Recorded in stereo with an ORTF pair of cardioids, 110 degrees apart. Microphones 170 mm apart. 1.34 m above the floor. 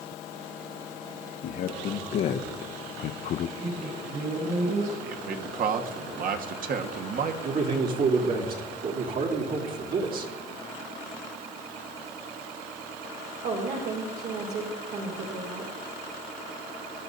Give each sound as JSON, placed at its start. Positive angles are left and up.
{"t": 1.4, "sound": "a man speaking", "azimuth_deg": 65, "distance_m": 1.6}
{"t": 3.6, "sound": "a woman speaking", "azimuth_deg": -65, "distance_m": 10.0}
{"t": 5.0, "sound": "a man speaking", "azimuth_deg": -55, "distance_m": 2.0}
{"t": 7.4, "sound": "a man speaking", "azimuth_deg": -60, "distance_m": 4.0}
{"t": 13.4, "sound": "a woman speaking", "azimuth_deg": -65, "distance_m": 3.5}